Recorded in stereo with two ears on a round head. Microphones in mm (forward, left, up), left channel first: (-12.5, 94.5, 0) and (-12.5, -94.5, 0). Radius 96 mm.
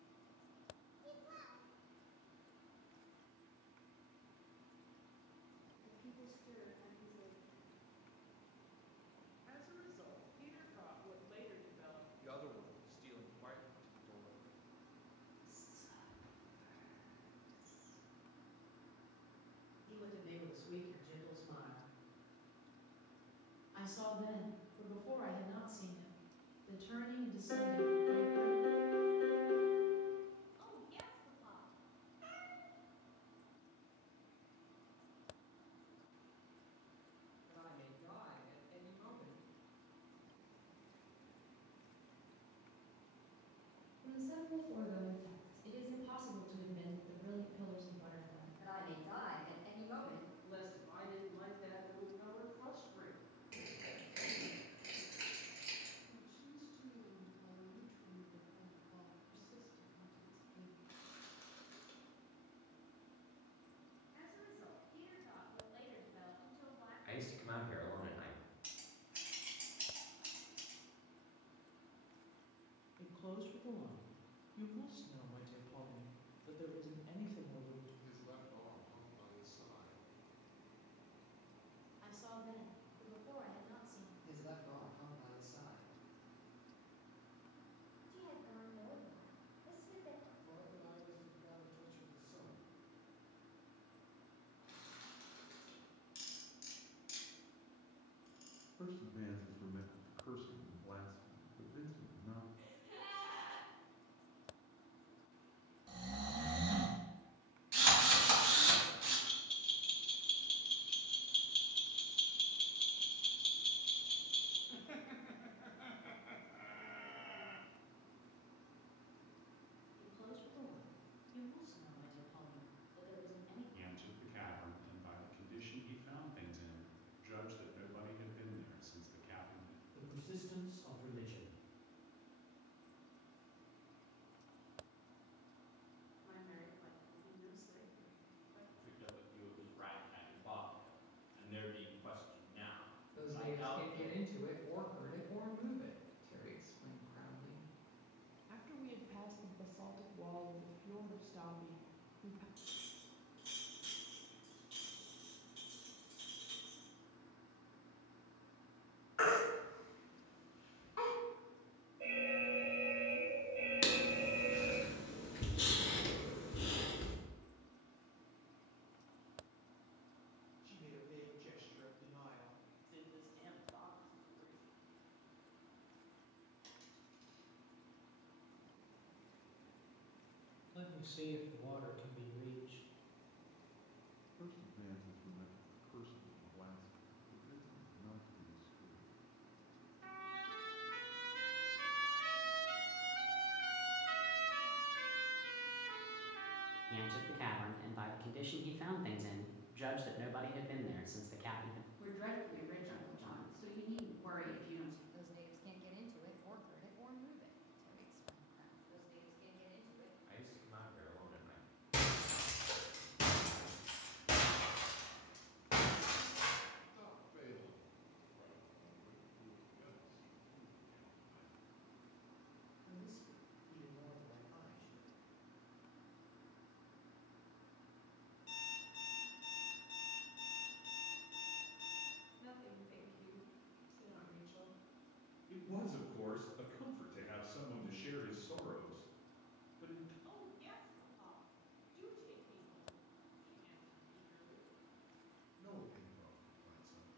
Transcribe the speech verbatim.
People stir accusation. As a result, Peter got what later developed the other word, stealing quietly to the doorway. He looked at me with a sweet and gentle smile. I saw then, for before I had not seen him, the turning and descending of great room. Oh, yes, Papa. But I may die at any moment. From the several foregoing facts, it is impossible to admit that the brilliant pillars of the butterfly. But I may die at any moment. Lest if I didn't like that, it would never frustrate. I choose to follow each one of the five paths persistent into its end. As a result, Peter got what later developed into a black... I used to come out here alone at night. It closed with a line. You must know, my dear Polly, that there isn't anything I wouldn't do. His left arm hung by his side. I saw then, for before I had not seen him. His left arm hung by his side. She had gone knowing why. Whispered that... Thought that I always forgot a touch of the sun. First advances were met with cursing and blasphemy, but Vincent would not... It closed with a line. You must know, my dear Pauline, that there isn't any... He entered the cavern, and by the condition he found things in, judged that nobody had been there since the cavern had... The persistence of religion. My married life will be no slavery, but... Victor, but you would lose rank at Embarcadero, and they're being questioned now. Those babes can't get into it, or hurt it, or move it, Terry explained proudly. After we had passed the basaltic wall of the fjord of Stamby, we passed... She made a vague gesture of denial. It's in this damn darkness that worries me. Let me see if the water can be reached. First advances were met with cursing and blasphemy, but Vincent was not to be discouraged. He entered the cavern, and by the condition he found things in, judged that nobody had been there since the cavern had... We're dreadfully rich, Uncle John, so you needn't worry if you don't... Those babes can't get into it, or hurt it, or move it, Terry explained proudly. Those babes can't get into it. I used to come out here alone at night. Stop failing, cried Baldwin, who had begun to see through the damp night. I miss you, even more than I thought I should. Nothing, thank you, said Aunt Rachel. It was, of course, a comfort to have someone to share his sorrows. But in... Oh, yes, Papa. Do take me home, she answered eagerly. No, Peter Crawford, replied son.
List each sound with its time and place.
1.0 s a child speaking: 5° right (ahead or behind), 1.0 m
5.8 s a woman speaking: 20° left (ahead or behind), 0.8 m
9.5 s a woman speaking: centre (ahead or behind), 0.9 m
12.2 s a man speaking: centre (ahead or behind), 0.7 m
15.4 s whispering: 60° right (ahead or behind), 1.6 m
19.9 s a man speaking: 40° left (ahead or behind), 2 m
23.7 s a woman speaking: 50° left (ahead or behind), 1.8 m
27.5 s a piano: 65° left (ahead or behind), 1.4 m
30.6 s a woman speaking: centre (ahead or behind), 0.9 m
32.2 s a cat meowing: 45° right (ahead or behind), 0.8 m
37.5 s a woman speaking: 60° left (ahead or behind), 1.2 m
44.0 s a woman speaking: 35° right (ahead or behind), 1.2 m
48.6 s a woman speaking: 50° left (ahead or behind), 2.0 m
50.4 s a woman speaking: 50° left (ahead or behind), 1.3 m
53.5 s crushing: 55° right (ahead or behind), 1.9 m
56.1 s a woman speaking: 40° left (ahead or behind), 1.3 m
60.8 s crushing: 10° left (ahead or behind), 1.0 m
64.1 s a woman speaking: 20° left (ahead or behind), 1.3 m
67.0 s a man speaking: 45° left (ahead or behind), 1.0 m
68.6 s scissors: 10° right (ahead or behind), 1.0 m
73.0 s a woman speaking: 20° left (ahead or behind), 0.7 m
78.0 s a man speaking: 65° left (ahead or behind), 1.1 m
82.0 s a woman speaking: 5° right (ahead or behind), 1.1 m
84.2 s a man speaking: 30° left (ahead or behind), 2.5 m
88.1 s a woman speaking: 15° left (ahead or behind), 1.9 m
90.2 s a man speaking: 20° left (ahead or behind), 1.4 m
94.6 s crushing: 40° left (ahead or behind), 1.6 m
96.2 s cutlery clinking: 40° left (ahead or behind), 1.1 m
98.8 s a man speaking: 15° left (ahead or behind), 0.7 m
102.6 s a gasp: 30° right (ahead or behind), 1.7 m
105.9 s snoring: 20° right (ahead or behind), 0.6 m
107.7 s a drill: 60° right (ahead or behind), 2 m
109.3 s a bell: 5° left (ahead or behind), 0.6 m
114.7 s laughter: 5° left (ahead or behind), 0.8 m
120.0 s a woman speaking: 30° left (ahead or behind), 1.0 m
123.7 s a man speaking: 45° right (ahead or behind), 1.0 m
129.9 s a man speaking: 15° left (ahead or behind), 2 m
136.2 s a woman speaking: 15° left (ahead or behind), 1.7 m
138.7 s a man speaking: 30° left (ahead or behind), 0.9 m
143.1 s a woman speaking: 65° left (ahead or behind), 1.4 m
148.5 s a woman speaking: 10° right (ahead or behind), 0.6 m
152.6 s a clink: 25° right (ahead or behind), 1.9 m
159.2 s a baby crying: 60° left (ahead or behind), 1.1 m
162.0 s an alarm: 55° right (ahead or behind), 1.1 m
163.8 s writing: 55° left (ahead or behind), 0.7 m
170.6 s a man speaking: 15° right (ahead or behind), 1.1 m
172.9 s a man speaking: 20° right (ahead or behind), 1.6 m
176.6 s a dropped coin: 25° right (ahead or behind), 1.4 m
180.7 s a man speaking: 25° left (ahead or behind), 1.1 m
184.4 s a man speaking: 20° left (ahead or behind), 0.5 m
190.0 s a trumpet: 50° right (ahead or behind), 0.8 m
196.9 s a man speaking: 10° right (ahead or behind), 0.6 m
202.0 s a woman speaking: 25° left (ahead or behind), 1.7 m
205.1 s a woman speaking: 15° right (ahead or behind), 0.5 m
208.9 s a woman speaking: 45° right (ahead or behind), 2 m
210.3 s a man speaking: 10° right (ahead or behind), 1.0 m
211.9 s breaking glass: 35° left (ahead or behind), 1.3 m
216.9 s a man speaking: 35° left (ahead or behind), 0.8 m
222.8 s a man speaking: 35° left (ahead or behind), 1.5 m
228.5 s an alarm clock: 35° left (ahead or behind), 0.9 m
232.4 s a woman speaking: 65° left (ahead or behind), 2.5 m
235.5 s a man speaking: 40° left (ahead or behind), 1.1 m
240.2 s a woman speaking: 5° left (ahead or behind), 1.8 m
245.6 s a man speaking: 45° right (ahead or behind), 1.0 m